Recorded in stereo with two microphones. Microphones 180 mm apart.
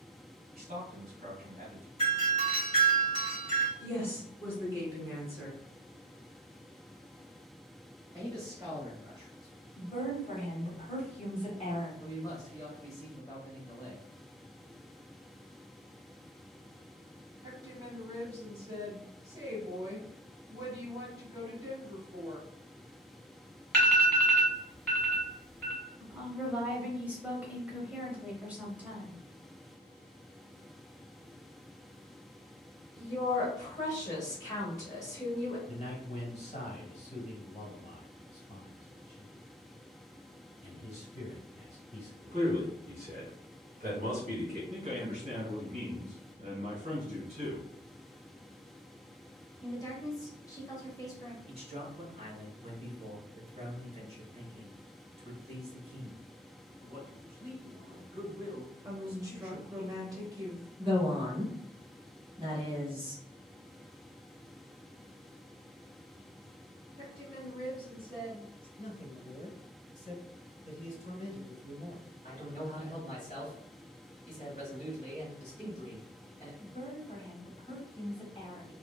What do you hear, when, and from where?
0.5 s a man speaking: 50° right (ahead or behind), 1.5 m
2.0 s a doorbell: 30° right (ahead or behind), 1.6 m
3.8 s a woman speaking: 5° left (ahead or behind), 1.6 m
8.1 s a man speaking: 20° right (ahead or behind), 1.3 m
9.8 s a woman speaking: 40° left (ahead or behind), 1.4 m
12.0 s a man speaking: 20° left (ahead or behind), 1.0 m
17.4 s a woman speaking: 20° right (ahead or behind), 1.9 m
23.7 s an alarm: 5° left (ahead or behind), 1.4 m
26.0 s a woman speaking: 10° right (ahead or behind), 1.0 m
33.0 s a woman speaking: 20° left (ahead or behind), 1.2 m
35.7 s a man speaking: 35° left (ahead or behind), 1.5 m
42.3 s a man speaking: 40° right (ahead or behind), 1.7 m
44.7 s a man speaking: 35° right (ahead or behind), 1.4 m
49.6 s a woman speaking: 20° left (ahead or behind), 1.1 m
51.5 s a man speaking: 35° right (ahead or behind), 1.0 m
56.8 s a man speaking: 10° right (ahead or behind), 1.8 m
58.9 s a woman speaking: 20° right (ahead or behind), 1.1 m
60.8 s a woman speaking: 30° right (ahead or behind), 1.9 m
67.0 s a woman speaking: 30° right (ahead or behind), 2.0 m
68.8 s a man speaking: 40° left (ahead or behind), 1.6 m
72.2 s a man speaking: 30° left (ahead or behind), 1.3 m
76.6 s a woman speaking: 30° left (ahead or behind), 1.2 m